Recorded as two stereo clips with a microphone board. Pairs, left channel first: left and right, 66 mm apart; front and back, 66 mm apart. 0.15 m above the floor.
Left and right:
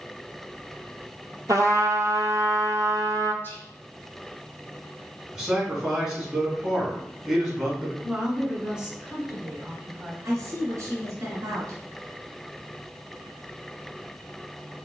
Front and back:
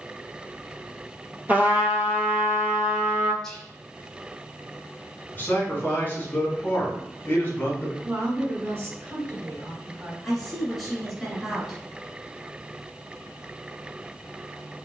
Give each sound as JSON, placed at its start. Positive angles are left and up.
{"t": 1.5, "sound": "a trumpet", "azimuth_deg": -115, "distance_m": 0.8}
{"t": 3.4, "sound": "whispering", "azimuth_deg": 80, "distance_m": 1.5}
{"t": 5.3, "sound": "a man speaking", "azimuth_deg": -15, "distance_m": 1.3}
{"t": 8.0, "sound": "a woman speaking", "azimuth_deg": -165, "distance_m": 1.5}
{"t": 10.2, "sound": "a woman speaking", "azimuth_deg": -90, "distance_m": 1.8}